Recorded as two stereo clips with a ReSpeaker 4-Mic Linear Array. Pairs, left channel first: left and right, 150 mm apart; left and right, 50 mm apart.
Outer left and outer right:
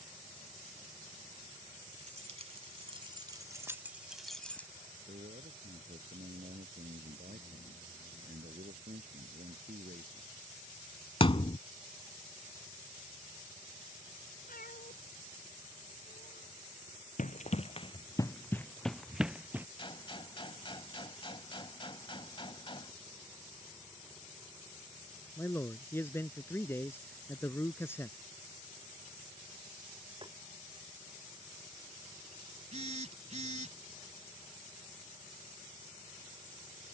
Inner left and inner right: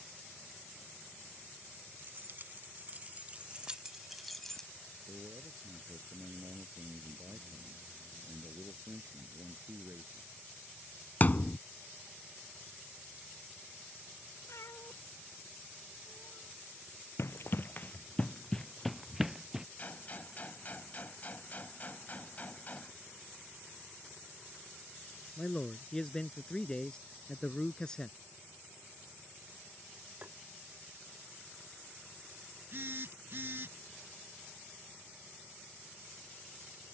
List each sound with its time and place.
2.0 s keys jangling: 50° right (ahead or behind); by 4.7 s 15° left (ahead or behind)
5.1 s a man speaking: 75° right (ahead or behind)
11.2 s a thud: 40° left (ahead or behind)
14.5 s a cat meowing: 75° left (ahead or behind)
17.2 s running footsteps: 60° left (ahead or behind); by 19.7 s 10° right (ahead or behind)
19.8 s a gunshot: 35° left (ahead or behind)
25.4 s a man speaking: 15° left (ahead or behind)
30.2 s tapping: 35° right (ahead or behind)
32.7 s a phone buzzing: 50° right (ahead or behind)